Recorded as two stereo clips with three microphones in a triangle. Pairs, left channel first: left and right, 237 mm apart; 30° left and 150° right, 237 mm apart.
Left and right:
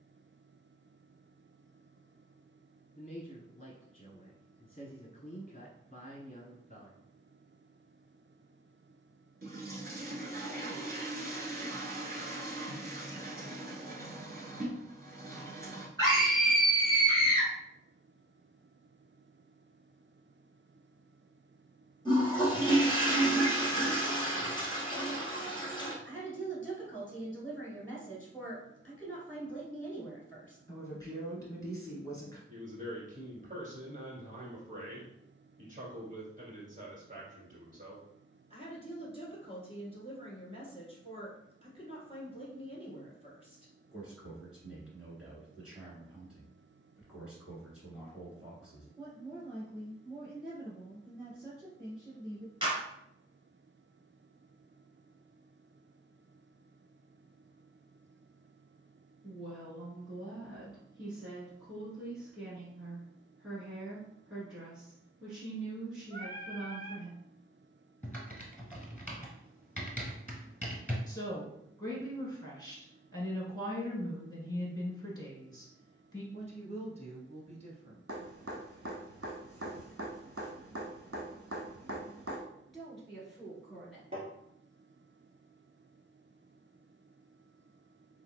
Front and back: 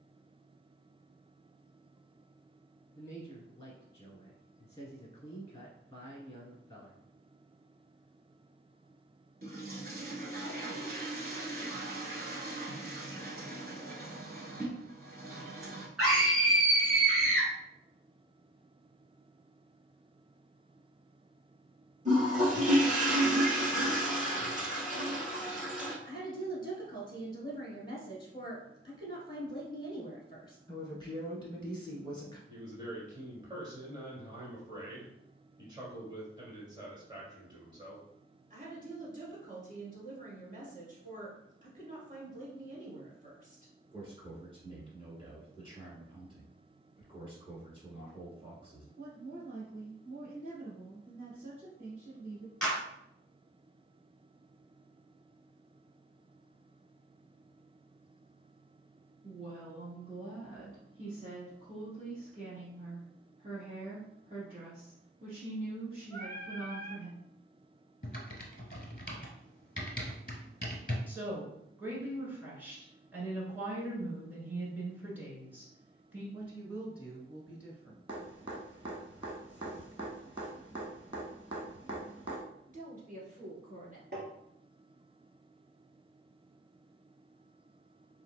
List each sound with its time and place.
3.0 s a man speaking: 80° left, 1.2 m
9.4 s a toilet flushing: 120° right, 0.6 m
16.0 s a scream: 120° left, 1.5 m
22.1 s a toilet flushing: 160° left, 1.2 m
26.1 s a woman speaking: 15° left, 1.2 m
30.7 s a woman speaking: 50° left, 1.1 m
32.5 s a man speaking: 95° right, 1.5 m
38.5 s a woman speaking: 135° right, 1.5 m
43.9 s a man speaking: 170° right, 1.5 m
49.0 s a woman speaking: 170° right, 1.8 m
52.6 s a clap: 55° right, 1.5 m
59.2 s a woman speaking: 175° right, 1.3 m
66.1 s singing: 70° left, 0.7 m
68.0 s typing on a keyboard: 15° left, 1.1 m
71.1 s a woman speaking: 140° left, 1.1 m
76.3 s a woman speaking: 75° right, 1.2 m
78.1 s dripping: 80° right, 1.3 m
82.7 s a woman speaking: straight behind, 1.7 m
84.1 s tapping: 145° right, 1.2 m